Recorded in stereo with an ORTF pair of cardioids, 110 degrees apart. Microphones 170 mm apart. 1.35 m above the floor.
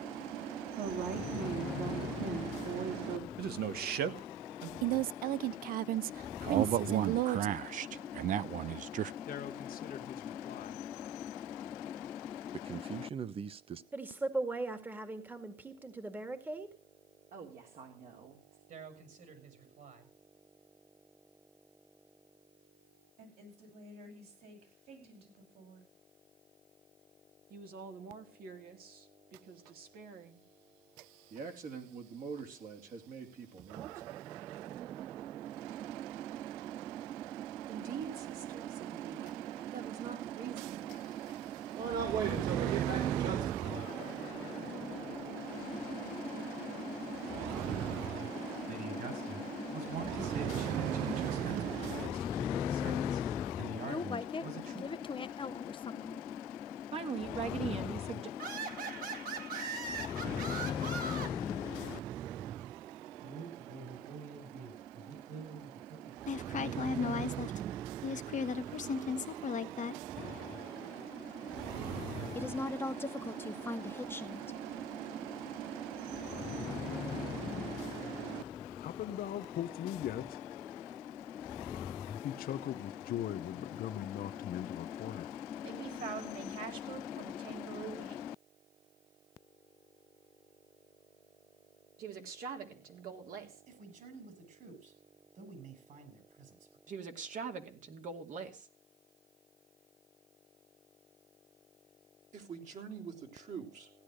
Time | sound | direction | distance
0.8 | a woman speaking | 65° right | 2.5 m
3.4 | a man speaking | 65° right | 1.5 m
4.8 | a woman speaking | 65° right | 0.6 m
6.5 | a man speaking | 50° right | 0.6 m
9.3 | a man speaking | 60° left | 1.4 m
12.5 | a man speaking | 35° right | 1.0 m
13.9 | a woman speaking | 10° right | 2.0 m
17.3 | a woman speaking | 55° right | 3 m
18.7 | a man speaking | 55° right | 6.5 m
23.2 | a woman speaking | 70° right | 10 m
27.5 | a woman speaking | 60° right | 3 m
31.3 | a man speaking | 50° right | 3 m
37.7 | a woman speaking | 60° right | 4 m
41.8 | a man speaking | 65° right | 5.5 m
48.7 | a man speaking | 55° right | 9 m
53.8 | a woman speaking | 30° left | 1.0 m
56.9 | a woman speaking | 35° right | 2 m
58.4 | laughter | 60° right | 4 m
63.2 | a man speaking | 55° right | 10 m
66.3 | a woman speaking | 45° left | 1.3 m
72.3 | a woman speaking | 15° left | 1.4 m
78.8 | a man speaking | 60° left | 0.7 m
85.6 | a man speaking | 60° right | 5.5 m
92.0 | a woman speaking | 60° right | 4 m
93.7 | a man speaking | 50° right | 6.5 m
96.9 | a woman speaking | 45° right | 2.5 m
102.3 | a man speaking | 45° right | 3.5 m